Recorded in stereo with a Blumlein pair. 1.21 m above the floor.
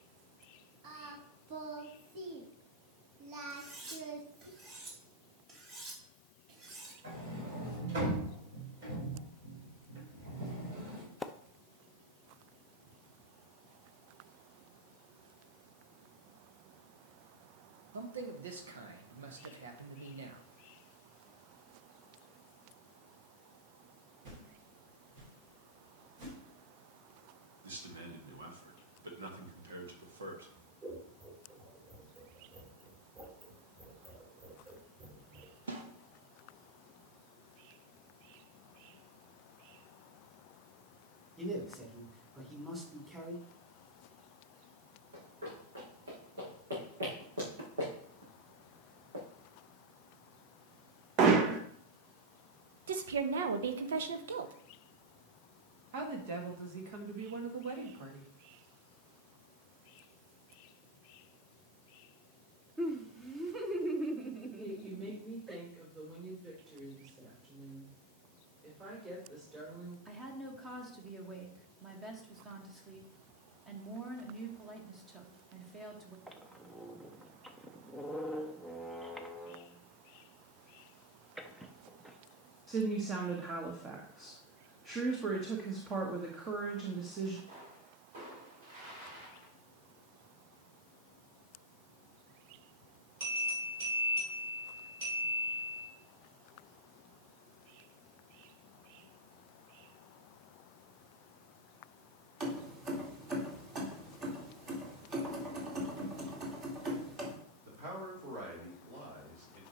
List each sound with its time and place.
0.8 s singing: 40° right, 1.7 m
3.5 s cutlery clinking: 35° right, 3 m
7.0 s a sliding door: 55° right, 4.5 m
11.2 s a splash: 10° left, 0.6 m
17.9 s a man speaking: 65° right, 1.3 m
24.2 s a whoosh: 50° right, 3 m
27.6 s a man speaking: 65° right, 1.8 m
30.6 s scissors: 25° right, 3 m
35.7 s a snare drum: 70° right, 1.2 m
41.4 s a man speaking: 15° right, 3.5 m
45.1 s running footsteps: 70° right, 4 m
51.2 s hammering: 35° right, 0.9 m
52.9 s a woman speaking: 60° right, 0.9 m
55.9 s a woman speaking: 55° right, 1.9 m
62.8 s laughter: 20° right, 1.4 m
64.6 s a woman speaking: 25° right, 3.5 m
70.0 s a woman speaking: 25° right, 1.7 m
76.3 s a squeak: 5° right, 0.8 m
82.7 s a woman speaking: 25° right, 1.4 m
87.5 s a pop: 60° right, 5 m
93.2 s a bell: 55° right, 4.5 m
102.4 s keys jangling: 30° right, 2 m
107.7 s a man speaking: 55° right, 3.5 m